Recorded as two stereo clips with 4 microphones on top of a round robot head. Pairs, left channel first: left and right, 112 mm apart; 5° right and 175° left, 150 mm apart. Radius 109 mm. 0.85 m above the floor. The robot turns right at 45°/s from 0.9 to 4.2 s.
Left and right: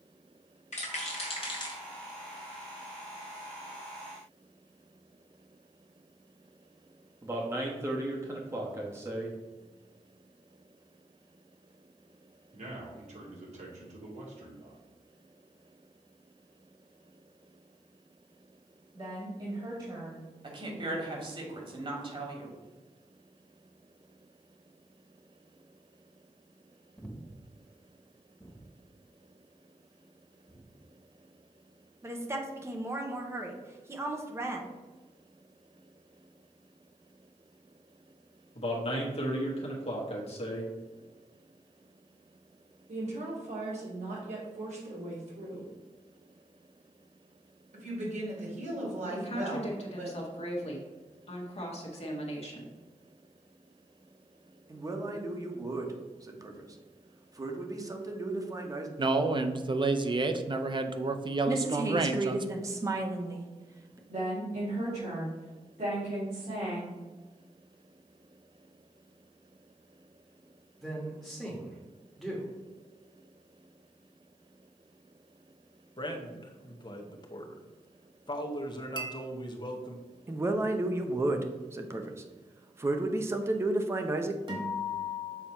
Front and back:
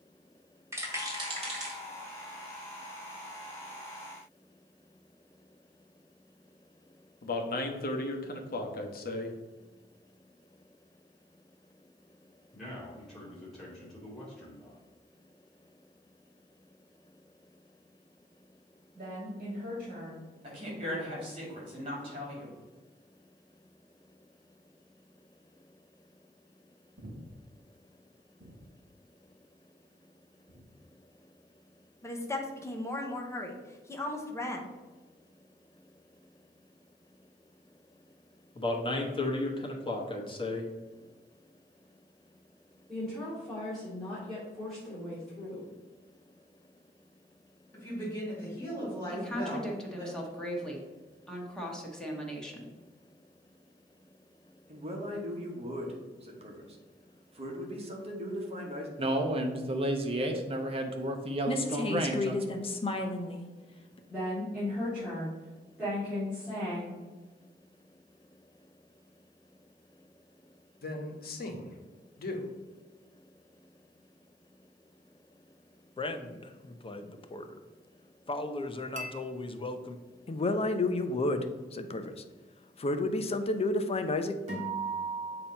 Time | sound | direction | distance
0.7 | a rattle | 105° left | 2 m
7.2 | a man speaking | 20° right | 0.9 m
12.5 | a man speaking | 90° right | 2.5 m
18.9 | a woman speaking | 135° right | 1.8 m
20.4 | a woman speaking | 125° right | 2.5 m
27.0 | breathing | 170° left | 0.7 m
32.0 | a woman speaking | 55° right | 1.0 m
38.5 | a man speaking | 50° left | 1.2 m
42.9 | a woman speaking | 90° right | 2.5 m
47.7 | a woman speaking | 80° right | 3 m
49.1 | a woman speaking | 85° left | 1.3 m
54.7 | a man speaking | 145° right | 1.3 m
59.0 | a man speaking | 135° right | 0.7 m
61.5 | a woman speaking | 40° right | 0.8 m
64.1 | a woman speaking | 100° right | 3 m
70.8 | a man speaking | straight ahead | 1.2 m
76.0 | a man speaking | 45° left | 0.7 m
79.0 | a clink | 140° left | 1.1 m
80.3 | a man speaking | 30° right | 0.5 m
84.5 | a guitar | 130° right | 2 m